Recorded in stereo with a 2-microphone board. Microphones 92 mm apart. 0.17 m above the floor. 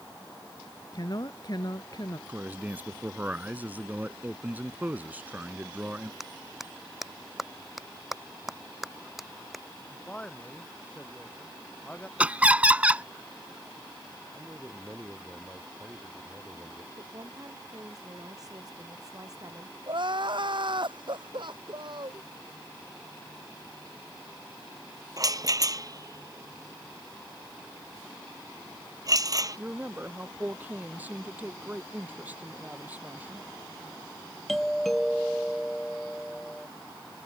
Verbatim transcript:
Cannot, cannot, cannot. Colors dance before her eyes as the gullet opens and closes, trying to draw in. Finally, said Wilson, I got. I know that many of them might play to the other one. But one time, things were all sorts of its slice seven. You remember how poor Cain seemed to take great interest in the atom smashing?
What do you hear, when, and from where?
0.9 s a woman speaking: 50° left (ahead or behind)
2.3 s a man speaking: 20° right (ahead or behind)
6.2 s a clap: 5° right (ahead or behind)
9.9 s a man speaking: 10° left (ahead or behind)
12.2 s laughter: 15° right (ahead or behind)
14.3 s a man speaking: 25° right (ahead or behind)
16.9 s a woman speaking: 45° right (ahead or behind)
19.9 s crying: 65° right (ahead or behind)
25.2 s a rattle: 45° right (ahead or behind)
29.6 s a woman speaking: 20° right (ahead or behind)
34.5 s a doorbell: centre (ahead or behind)